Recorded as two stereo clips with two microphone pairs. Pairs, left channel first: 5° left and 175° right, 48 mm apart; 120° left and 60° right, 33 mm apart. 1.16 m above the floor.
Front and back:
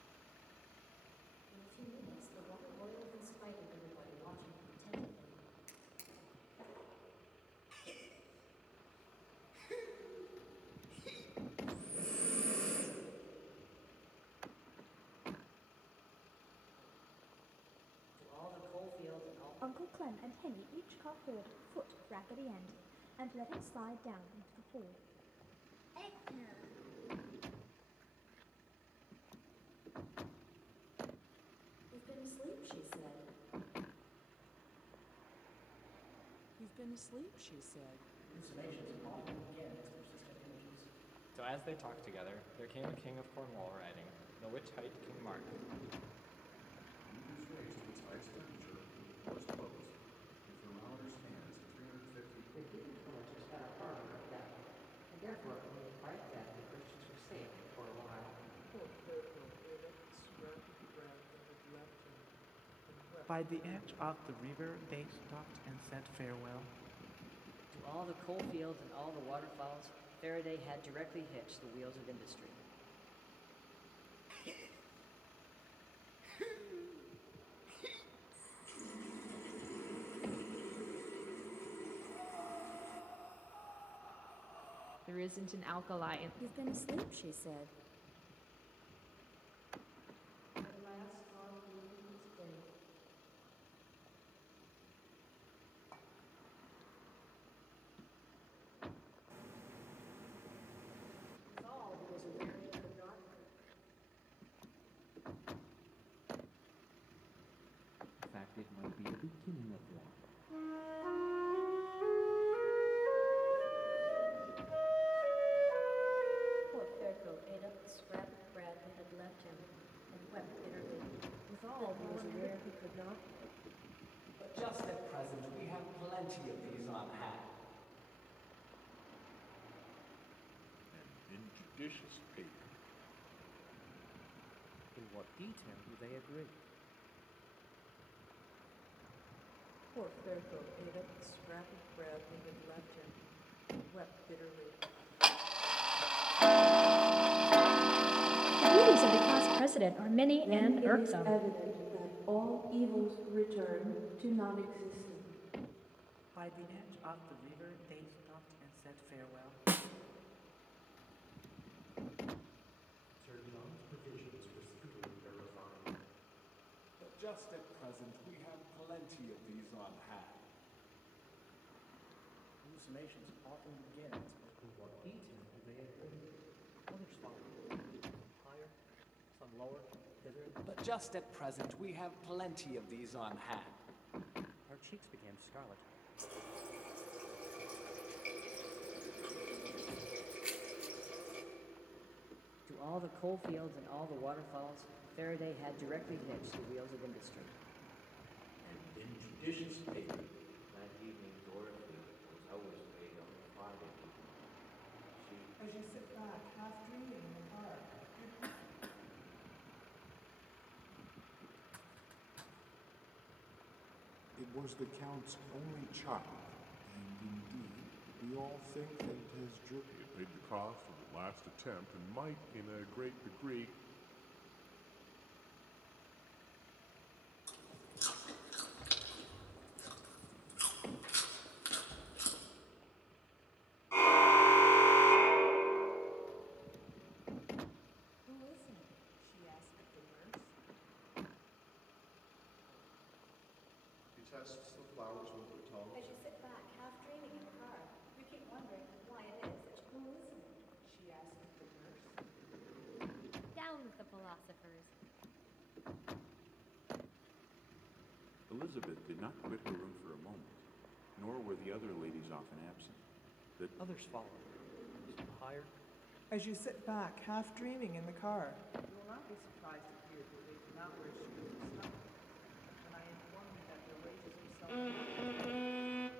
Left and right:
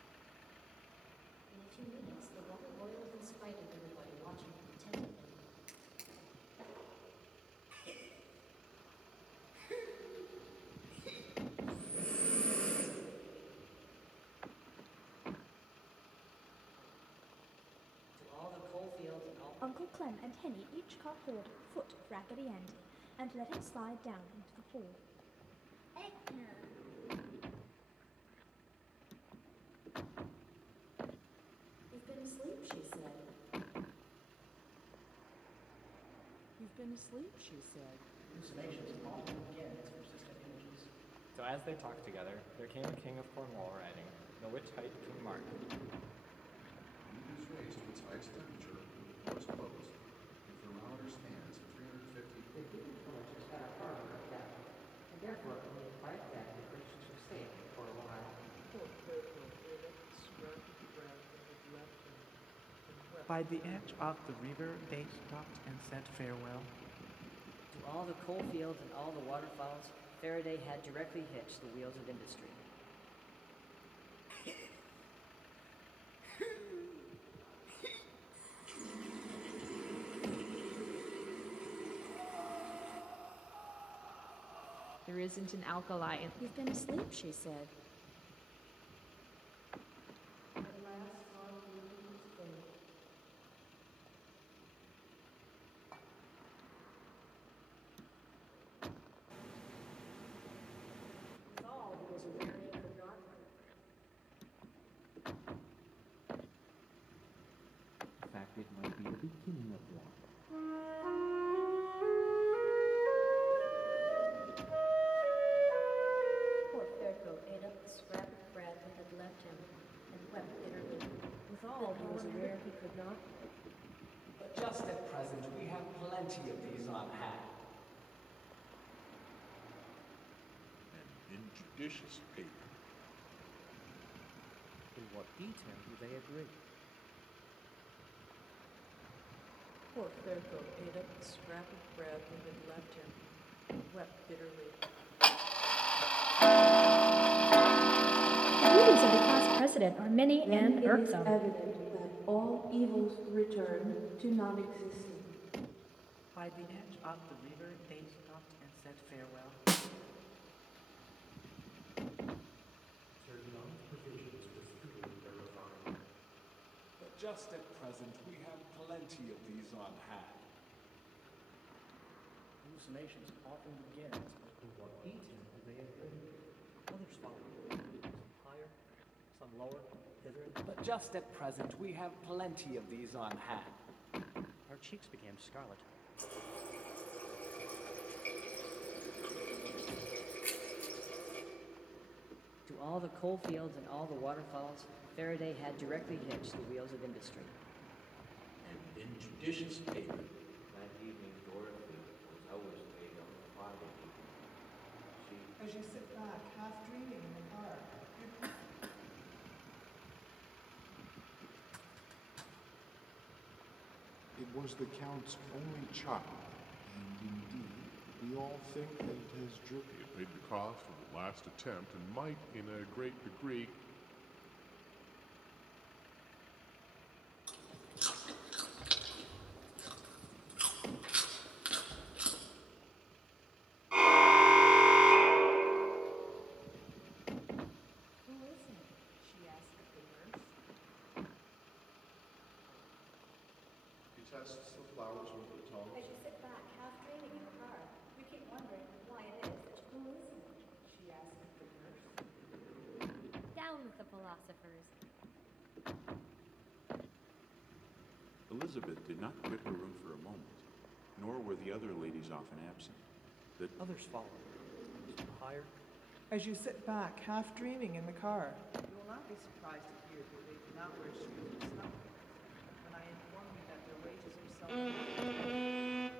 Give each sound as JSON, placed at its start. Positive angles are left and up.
{"t": 1.5, "sound": "a woman speaking", "azimuth_deg": -5, "distance_m": 5.0}
{"t": 5.7, "sound": "a drawer", "azimuth_deg": -10, "distance_m": 4.5}
{"t": 7.7, "sound": "a gasp", "azimuth_deg": -80, "distance_m": 3.0}
{"t": 11.6, "sound": "breathing", "azimuth_deg": 75, "distance_m": 5.0}
{"t": 18.2, "sound": "a man speaking", "azimuth_deg": 40, "distance_m": 5.0}
{"t": 19.6, "sound": "a woman speaking", "azimuth_deg": -145, "distance_m": 0.6}
{"t": 25.9, "sound": "a child speaking", "azimuth_deg": -95, "distance_m": 0.9}
{"t": 31.9, "sound": "a woman speaking", "azimuth_deg": -45, "distance_m": 3.5}
{"t": 36.6, "sound": "a woman speaking", "azimuth_deg": -100, "distance_m": 0.5}
{"t": 38.3, "sound": "a man speaking", "azimuth_deg": -15, "distance_m": 7.0}
{"t": 41.4, "sound": "a man speaking", "azimuth_deg": -70, "distance_m": 1.3}
{"t": 47.0, "sound": "a man speaking", "azimuth_deg": 5, "distance_m": 6.0}
{"t": 52.5, "sound": "a man speaking", "azimuth_deg": 95, "distance_m": 3.5}
{"t": 58.7, "sound": "a woman speaking", "azimuth_deg": -15, "distance_m": 1.7}
{"t": 63.3, "sound": "a man speaking", "azimuth_deg": 140, "distance_m": 0.8}
{"t": 67.7, "sound": "a man speaking", "azimuth_deg": 125, "distance_m": 1.0}
{"t": 74.3, "sound": "a gasp", "azimuth_deg": 125, "distance_m": 0.8}
{"t": 78.3, "sound": "a running tap", "azimuth_deg": -5, "distance_m": 1.8}
{"t": 82.0, "sound": "breathing", "azimuth_deg": -30, "distance_m": 2.5}
{"t": 85.1, "sound": "a woman speaking", "azimuth_deg": 140, "distance_m": 0.6}
{"t": 86.4, "sound": "a woman speaking", "azimuth_deg": 180, "distance_m": 0.6}
{"t": 90.6, "sound": "a woman speaking", "azimuth_deg": -80, "distance_m": 4.0}
{"t": 95.9, "sound": "a clink", "azimuth_deg": -15, "distance_m": 1.7}
{"t": 99.3, "sound": "a hiss", "azimuth_deg": 180, "distance_m": 1.3}
{"t": 101.5, "sound": "a woman speaking", "azimuth_deg": 70, "distance_m": 3.5}
{"t": 108.2, "sound": "a man speaking", "azimuth_deg": 85, "distance_m": 0.9}
{"t": 110.5, "sound": "a flute", "azimuth_deg": -100, "distance_m": 3.0}
{"t": 116.7, "sound": "a woman speaking", "azimuth_deg": 130, "distance_m": 2.5}
{"t": 121.5, "sound": "a woman speaking", "azimuth_deg": -175, "distance_m": 1.1}
{"t": 124.4, "sound": "a man speaking", "azimuth_deg": 60, "distance_m": 8.0}
{"t": 130.9, "sound": "a man speaking", "azimuth_deg": 55, "distance_m": 1.0}
{"t": 135.0, "sound": "a man speaking", "azimuth_deg": -45, "distance_m": 0.6}
{"t": 139.9, "sound": "a woman speaking", "azimuth_deg": 25, "distance_m": 1.4}
{"t": 144.8, "sound": "ticking", "azimuth_deg": 125, "distance_m": 0.5}
{"t": 148.6, "sound": "a woman speaking", "azimuth_deg": -105, "distance_m": 0.7}
{"t": 150.4, "sound": "a woman speaking", "azimuth_deg": 140, "distance_m": 2.0}
{"t": 156.3, "sound": "a man speaking", "azimuth_deg": 165, "distance_m": 2.5}
{"t": 159.7, "sound": "a snare drum", "azimuth_deg": -155, "distance_m": 0.6}
{"t": 163.2, "sound": "a man speaking", "azimuth_deg": -45, "distance_m": 7.5}
{"t": 167.0, "sound": "a man speaking", "azimuth_deg": 35, "distance_m": 1.7}
{"t": 172.6, "sound": "a man speaking", "azimuth_deg": -30, "distance_m": 2.0}
{"t": 174.6, "sound": "a man speaking", "azimuth_deg": -35, "distance_m": 4.5}
{"t": 176.9, "sound": "a man speaking", "azimuth_deg": -100, "distance_m": 1.2}
{"t": 180.7, "sound": "a man speaking", "azimuth_deg": -80, "distance_m": 1.1}
{"t": 184.7, "sound": "a man speaking", "azimuth_deg": -170, "distance_m": 0.8}
{"t": 186.2, "sound": "a running tap", "azimuth_deg": 120, "distance_m": 6.5}
{"t": 190.4, "sound": "keys jangling", "azimuth_deg": 115, "distance_m": 2.0}
{"t": 192.7, "sound": "a man speaking", "azimuth_deg": -170, "distance_m": 0.7}
{"t": 198.6, "sound": "a man speaking", "azimuth_deg": 20, "distance_m": 4.5}
{"t": 200.7, "sound": "a man speaking", "azimuth_deg": 145, "distance_m": 3.5}
{"t": 205.6, "sound": "a woman speaking", "azimuth_deg": 15, "distance_m": 6.5}
{"t": 208.4, "sound": "a cough", "azimuth_deg": -50, "distance_m": 1.5}
{"t": 211.6, "sound": "a zipper", "azimuth_deg": -120, "distance_m": 2.5}
{"t": 214.4, "sound": "a man speaking", "azimuth_deg": 170, "distance_m": 1.4}
{"t": 219.9, "sound": "a man speaking", "azimuth_deg": -170, "distance_m": 0.6}
{"t": 227.5, "sound": "chewing", "azimuth_deg": -15, "distance_m": 2.5}
{"t": 233.9, "sound": "a car horn", "azimuth_deg": -5, "distance_m": 4.0}
{"t": 238.3, "sound": "a woman speaking", "azimuth_deg": -5, "distance_m": 1.5}
{"t": 244.2, "sound": "a man speaking", "azimuth_deg": 70, "distance_m": 5.0}
{"t": 245.9, "sound": "a woman speaking", "azimuth_deg": -45, "distance_m": 5.5}
{"t": 249.9, "sound": "a woman speaking", "azimuth_deg": -55, "distance_m": 8.0}
{"t": 253.6, "sound": "a woman speaking", "azimuth_deg": -50, "distance_m": 0.9}
{"t": 258.5, "sound": "a man speaking", "azimuth_deg": -140, "distance_m": 1.2}
{"t": 263.8, "sound": "a man speaking", "azimuth_deg": -55, "distance_m": 0.9}
{"t": 266.3, "sound": "a woman speaking", "azimuth_deg": -35, "distance_m": 0.9}
{"t": 268.9, "sound": "a woman speaking", "azimuth_deg": 25, "distance_m": 1.7}
{"t": 274.7, "sound": "a violin", "azimuth_deg": 50, "distance_m": 1.4}